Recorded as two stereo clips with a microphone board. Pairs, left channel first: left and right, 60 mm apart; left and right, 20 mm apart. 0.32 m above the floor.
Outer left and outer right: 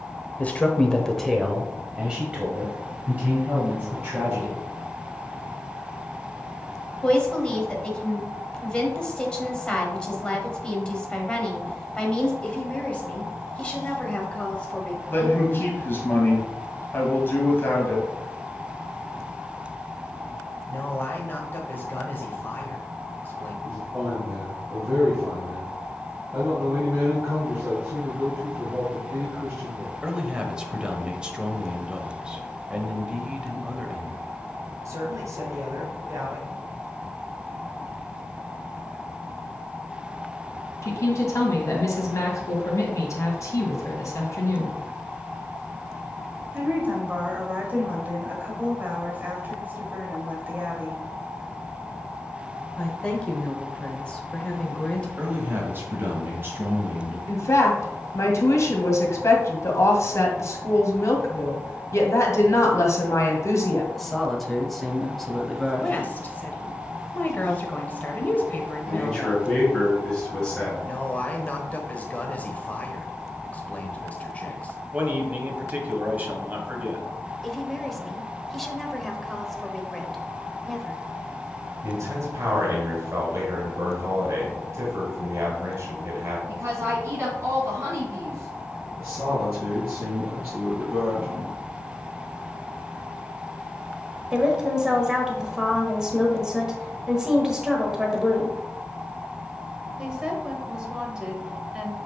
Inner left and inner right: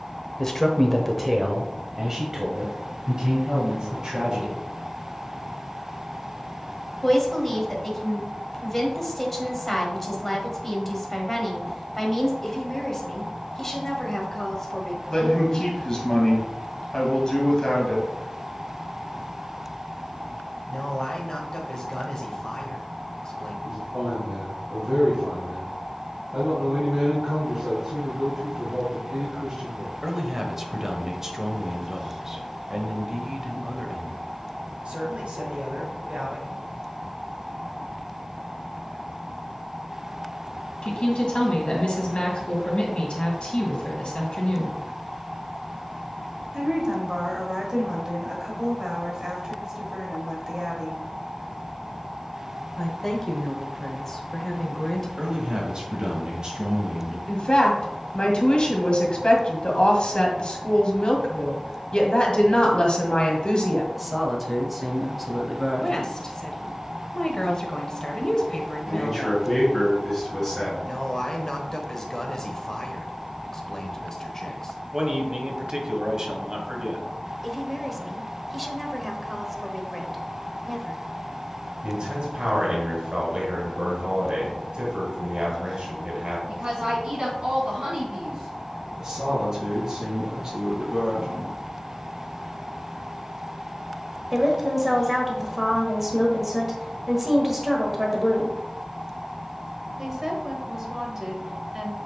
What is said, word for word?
It struck me that the tale, as she told it, contained elements of tragedy. Boys believe that they can prevent the stitch in the side which is liable to be induced by running by means. If he marries me, he shall never have cause for me. Let him keep his money. I will do without it. No, I knocked up his gun as he fired. Explain. He's a fine man, a very fine man. I don't know any man in Congress I'd sooner go to for help with any Christian work. Early habits predominate strongly in dogs, and indeed in other animals. Certainly, said the other, bowing. She came to tell me that Missus Max will permit me to have tea with her this afternoon. Henry Dunbar arrived in London a couple of hours after Mister Vernon left the Abbey. I thank you, noble prince, for having granted. Early habits predominate strongly. In fact, my tuition was expected to offset the school's milk bill, yet that did not lessen my enthusiasm. Solitude seemed absolutely vast. Rest, said he. My girls are going to start a newspaper in the nature of paper is to ascend. No, I knocked up his gun as he fired, explained Mister Jenks. One evening in particular I shall not forget. If he marries me, he shall never have cause for regret. Never. The intense power Andrew felt later in Bird Holiday differed from the admiration he had had. Because I eat up all the honeybees. The solitude seemed absolutely virgin. They lifted themselves out of the fog and smoke and soot, and seemed to struggle toward the blue. They said when it was wanted, and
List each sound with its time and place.
0.4 s a man speaking: 25° left (ahead or behind), 1.0 m; by 4.6 s 35° right (ahead or behind), 2.5 m
7.0 s a woman speaking: 15° left (ahead or behind), 1.5 m
12.4 s a woman speaking: 20° left (ahead or behind), 1.7 m
15.1 s a man speaking: 35° left (ahead or behind), 1.9 m
20.7 s a man speaking: 35° left (ahead or behind), 1.4 m
23.6 s a man speaking: 25° right (ahead or behind), 2.5 m
30.0 s a man speaking: 15° right (ahead or behind), 1.0 m
34.9 s a man speaking: 60° right (ahead or behind), 3.5 m
40.8 s a woman speaking: 60° left (ahead or behind), 2 m
46.5 s a woman speaking: 30° right (ahead or behind), 1.6 m
52.8 s a woman speaking: 20° left (ahead or behind), 0.9 m
55.2 s a man speaking: 40° right (ahead or behind), 1.8 m
57.3 s a woman speaking: 55° left (ahead or behind), 1.6 m
63.9 s a man speaking: centre (ahead or behind), 1.5 m
65.8 s a woman speaking: 30° left (ahead or behind), 1.1 m
68.8 s a man speaking: centre (ahead or behind), 2 m
70.8 s a man speaking: 25° left (ahead or behind), 1.1 m
74.9 s a man speaking: 30° right (ahead or behind), 1.4 m
77.4 s a woman speaking: centre (ahead or behind), 0.9 m
81.8 s a man speaking: 55° right (ahead or behind), 2 m
86.5 s a woman speaking: 50° right (ahead or behind), 3 m
89.0 s a man speaking: 40° right (ahead or behind), 3.5 m
94.3 s a woman speaking: 10° right (ahead or behind), 1.3 m
100.0 s a woman speaking: 15° right (ahead or behind), 1.4 m